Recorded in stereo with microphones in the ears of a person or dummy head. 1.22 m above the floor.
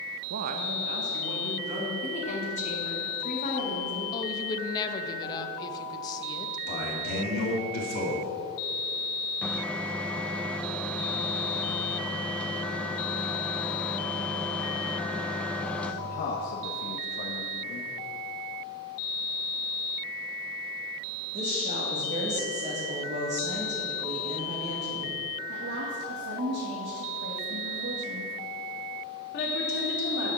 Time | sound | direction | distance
0.3 | a man speaking | 60° right (ahead or behind) | 0.5 m
2.0 | a woman speaking | 50° left (ahead or behind) | 2.0 m
4.1 | a woman speaking | 20° left (ahead or behind) | 0.8 m
6.7 | a man speaking | 65° left (ahead or behind) | 3 m
9.4 | a microwave | 15° left (ahead or behind) | 0.5 m
16.0 | a man speaking | 60° left (ahead or behind) | 1.0 m
21.3 | a woman speaking | 25° right (ahead or behind) | 3 m
25.5 | a woman speaking | 60° right (ahead or behind) | 1.8 m
29.3 | a woman speaking | 70° left (ahead or behind) | 3 m